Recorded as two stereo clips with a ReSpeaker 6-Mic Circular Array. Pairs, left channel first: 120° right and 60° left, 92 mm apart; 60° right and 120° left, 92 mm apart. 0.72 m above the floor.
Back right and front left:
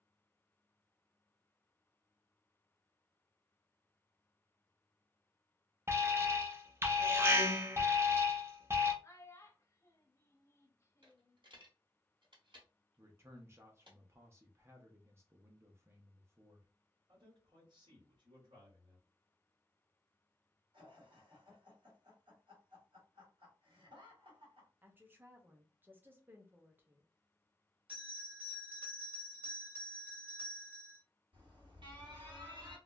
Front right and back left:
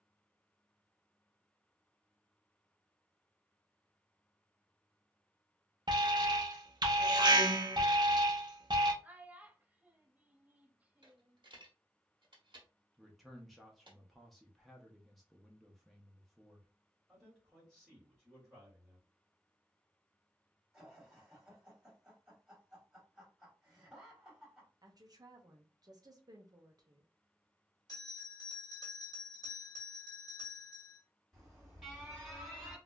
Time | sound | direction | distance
5.9 | an alarm | 115° left | 0.6 m
9.0 | a child speaking | 170° right | 0.5 m
11.0 | a dropped coin | 90° left | 0.9 m
13.0 | a man speaking | 30° left | 0.6 m
17.1 | a man speaking | 40° left | 1.4 m
20.7 | laughter | 40° left | 1.4 m
24.8 | a woman speaking | 120° left | 0.6 m
27.9 | a bell | 15° right | 1.1 m
31.3 | an alarm | 35° left | 1.4 m